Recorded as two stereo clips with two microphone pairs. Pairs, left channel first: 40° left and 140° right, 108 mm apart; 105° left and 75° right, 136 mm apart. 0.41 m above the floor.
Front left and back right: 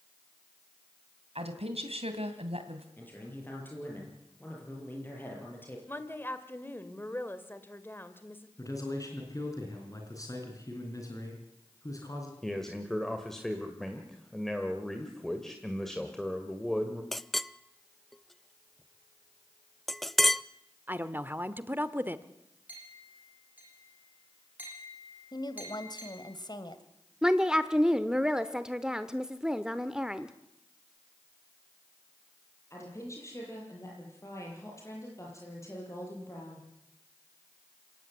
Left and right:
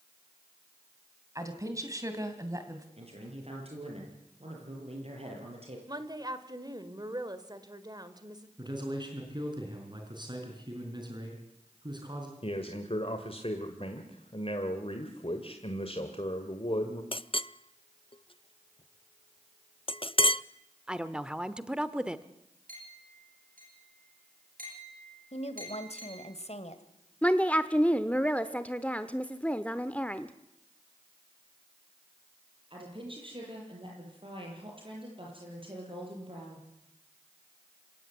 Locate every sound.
1.4 s a woman speaking: 140° right, 2 m
3.0 s a man speaking: 30° right, 8.5 m
5.9 s a woman speaking: 25° right, 1.8 m
8.6 s a man speaking: 15° right, 5 m
12.4 s a man speaking: 130° left, 1.8 m
17.1 s a clink: 135° left, 0.5 m
20.9 s a woman speaking: 150° right, 1.0 m
22.7 s a clink: 65° right, 9.5 m
25.3 s a woman speaking: 80° left, 2 m
27.2 s a woman speaking: 160° left, 0.8 m
32.7 s a woman speaking: 20° right, 9 m